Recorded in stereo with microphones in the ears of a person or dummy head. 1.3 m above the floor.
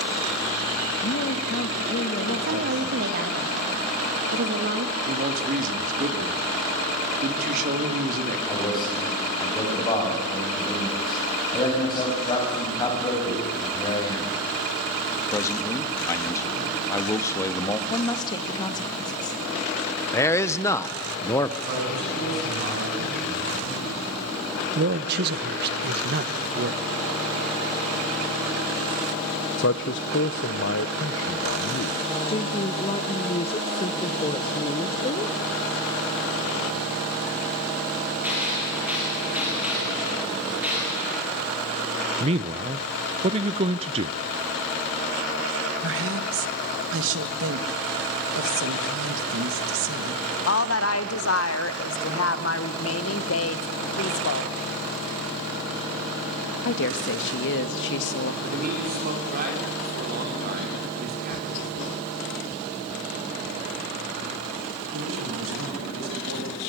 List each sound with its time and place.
1.0 s a man speaking: 50° left (ahead or behind), 2 m
2.4 s a woman speaking: 50° right (ahead or behind), 2.5 m
5.1 s a man speaking: 45° right (ahead or behind), 2 m
8.5 s a man speaking: 20° left (ahead or behind), 8 m
15.3 s a man speaking: 20° left (ahead or behind), 1.6 m
17.9 s a woman speaking: 25° left (ahead or behind), 1.9 m
20.1 s a man speaking: 20° left (ahead or behind), 1.0 m
21.6 s a man speaking: 45° right (ahead or behind), 9 m
24.8 s a man speaking: 55° right (ahead or behind), 1.0 m
29.6 s a man speaking: 65° left (ahead or behind), 0.9 m
32.3 s a woman speaking: 25° left (ahead or behind), 0.8 m
38.2 s a gunshot: 5° right (ahead or behind), 7.5 m
42.2 s a man speaking: 35° right (ahead or behind), 0.7 m
45.8 s a woman speaking: 70° right (ahead or behind), 1.6 m
50.5 s a woman speaking: 70° left (ahead or behind), 1.3 m
56.6 s a woman speaking: 75° left (ahead or behind), 1.9 m
58.4 s a man speaking: 45° right (ahead or behind), 4.5 m
64.9 s a man speaking: 75° right (ahead or behind), 10 m